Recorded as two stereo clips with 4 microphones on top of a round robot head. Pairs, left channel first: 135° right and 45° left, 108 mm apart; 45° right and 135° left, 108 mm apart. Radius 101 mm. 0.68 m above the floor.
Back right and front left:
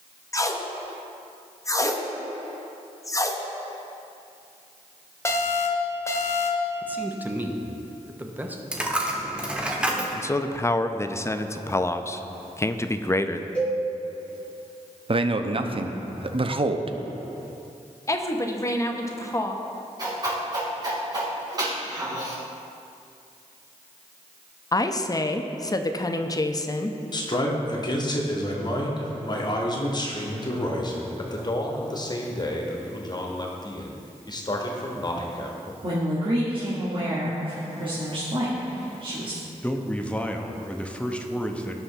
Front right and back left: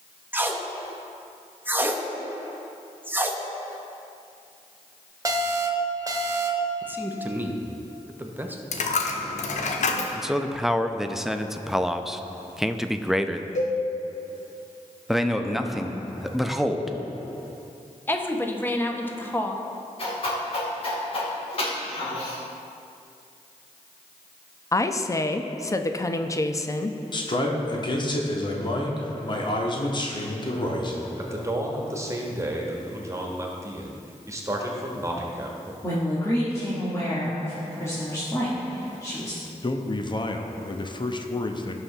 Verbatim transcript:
It seems to me that the best... And so the power of the descendants of Pelops came to be greater. But I know of nothing but hold. Everybody ran out into the hall. I say, said the cunning Jason, strive against it as I might, my eyes would stream to rise. At the dawn of the same day that little John left the inn, he started for Nottingham. When Legree became aware of her prisoner's flight, she was... Don't revile, are the first words that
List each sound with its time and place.
0.3 s tape being pulled: 165° right, 1.1 m
5.2 s an alarm: 175° left, 1.6 m
6.8 s a man speaking: 90° left, 1.1 m
8.7 s a dropped coin: 35° right, 0.9 m
10.1 s a man speaking: 140° right, 0.6 m
13.6 s a cowbell: 55° right, 3 m
15.1 s a man speaking: 45° left, 0.8 m
18.1 s a woman speaking: 100° right, 1.2 m
20.0 s a whoosh: 10° right, 4 m
24.7 s a woman speaking: 95° right, 0.7 m
27.1 s a man speaking: 85° right, 1.7 m
31.2 s a man speaking: 170° right, 1.5 m
35.8 s a woman speaking: 15° left, 2 m
39.6 s a man speaking: 60° right, 1.0 m